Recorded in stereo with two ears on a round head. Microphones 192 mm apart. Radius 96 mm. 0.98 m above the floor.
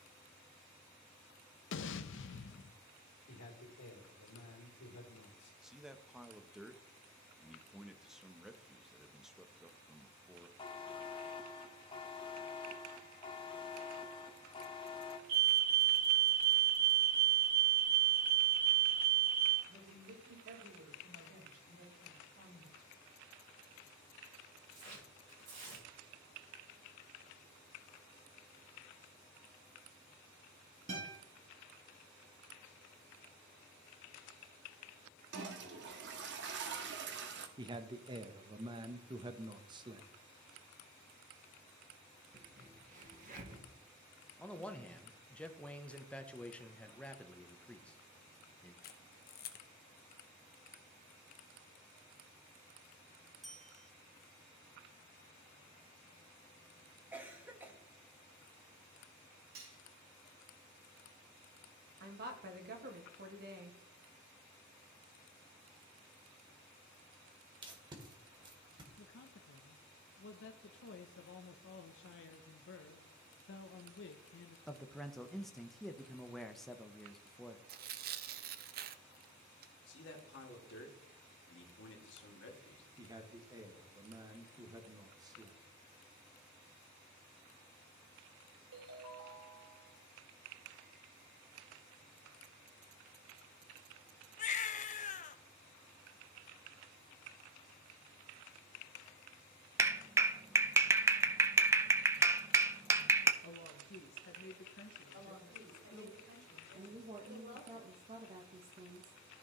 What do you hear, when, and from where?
1.7 s an explosion: 60° left (ahead or behind), 0.6 m
3.3 s a man speaking: 85° left, 2.5 m
5.6 s a man speaking: centre (ahead or behind), 0.6 m
10.6 s a buzzer: 25° left (ahead or behind), 0.9 m
15.3 s a fire alarm: 70° right (ahead or behind), 3 m
19.7 s a woman speaking: 75° right (ahead or behind), 3.5 m
24.7 s tearing paper: 85° right, 3 m
30.9 s a guitar: 40° right (ahead or behind), 5 m
35.3 s a toilet flushing: 55° right (ahead or behind), 1.0 m
37.6 s a man speaking: 20° right (ahead or behind), 0.7 m
42.3 s a crack: 40° right (ahead or behind), 1.7 m
44.4 s a man speaking: 5° left (ahead or behind), 0.7 m
48.8 s a camera shutter: 45° left (ahead or behind), 0.8 m
53.4 s a bell: centre (ahead or behind), 1.2 m
57.1 s a cough: 10° right (ahead or behind), 1.5 m
59.5 s cutlery clinking: 50° right (ahead or behind), 3.5 m
62.0 s a woman speaking: 50° right (ahead or behind), 1.4 m
67.6 s tape being pulled: 25° right (ahead or behind), 1.7 m
69.0 s a man speaking: 60° left (ahead or behind), 0.6 m
74.7 s a man speaking: centre (ahead or behind), 0.6 m
77.7 s tearing paper: 45° right (ahead or behind), 0.5 m
79.9 s a man speaking: 60° left (ahead or behind), 1.9 m
83.0 s a man speaking: 20° right (ahead or behind), 1.2 m
88.7 s a ringtone: 85° right, 4 m
94.4 s a baby crying: 35° left (ahead or behind), 0.6 m
99.8 s a clap: 15° right (ahead or behind), 0.5 m
103.4 s a woman speaking: 60° left (ahead or behind), 1.6 m
105.1 s a woman speaking: 55° right (ahead or behind), 4 m
106.7 s a woman speaking: 25° right (ahead or behind), 1.0 m